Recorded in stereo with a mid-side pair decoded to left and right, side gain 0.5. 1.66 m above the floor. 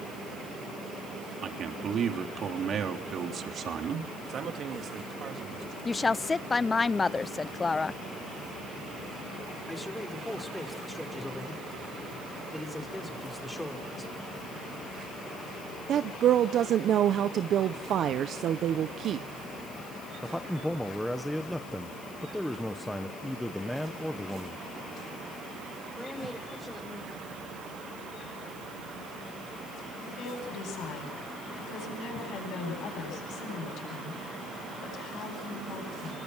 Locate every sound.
1.4 s a man speaking: 50° right, 3.5 m
4.3 s a man speaking: 55° right, 3 m
5.8 s a woman speaking: 25° left, 0.6 m
9.7 s a man speaking: 10° left, 5 m
15.9 s a woman speaking: 55° right, 1.1 m
20.2 s a man speaking: 5° left, 1.4 m
25.9 s a woman speaking: 10° left, 6.5 m
30.0 s a woman speaking: 70° left, 10 m